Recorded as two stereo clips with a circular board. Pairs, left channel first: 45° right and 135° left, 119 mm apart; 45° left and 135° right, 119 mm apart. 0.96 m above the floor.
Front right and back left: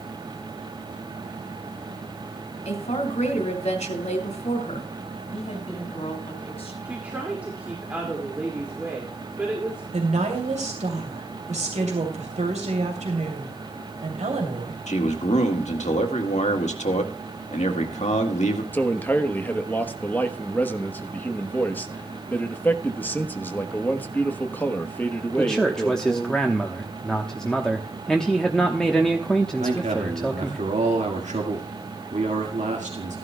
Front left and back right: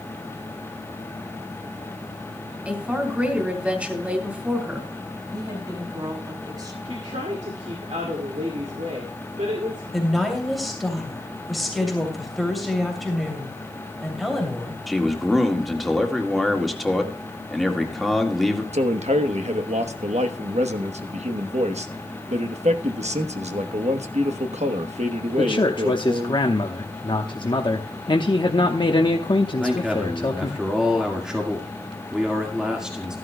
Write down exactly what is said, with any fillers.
A far greater adventure lay before her. He had been brought up extremely, trying to keep out of the lady's way, but it was... The Nihilist's Daughter was scheduled for Thursday afternoon, and Eleanor... She was groomed until every wire was taut and every cog lever... So entirely had it lost the life and resonance of the human voice that it affected the senses like a once beautiful color faded away. The church was his grandmother, not his mother, and he had not made any acquaintance with her till... After all our trouble, we are at last in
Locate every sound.
2.6 s a woman speaking: 60° right, 3 m
5.3 s a woman speaking: 80° right, 6 m
6.8 s a woman speaking: 145° right, 2.5 m
9.9 s a woman speaking: 135° left, 2.5 m
14.9 s a man speaking: 45° right, 1.7 m
18.7 s a man speaking: 120° right, 1.1 m
25.4 s a man speaking: 35° left, 0.9 m
29.6 s a man speaking: 140° left, 1.8 m